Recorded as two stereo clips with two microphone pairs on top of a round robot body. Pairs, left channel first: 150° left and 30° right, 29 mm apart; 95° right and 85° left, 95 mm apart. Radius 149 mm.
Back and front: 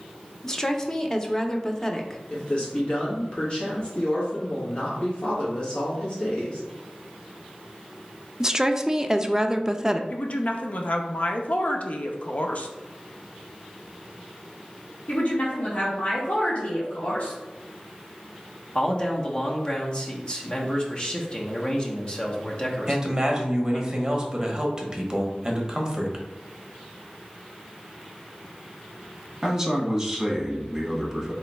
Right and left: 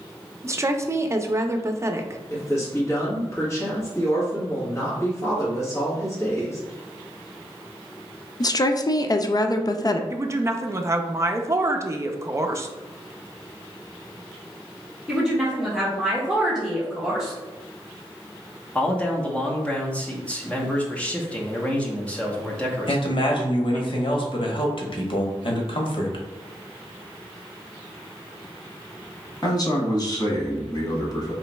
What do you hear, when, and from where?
0.4 s a woman speaking: 70° left, 0.7 m
2.3 s a man speaking: 150° right, 2 m
8.4 s a woman speaking: 60° right, 0.6 m
10.1 s a woman speaking: 125° left, 0.6 m
15.1 s a woman speaking: 160° left, 1.3 m
18.8 s a man speaking: 165° right, 1.1 m
22.9 s a man speaking: 80° right, 1.2 m
29.4 s a man speaking: 70° right, 1.5 m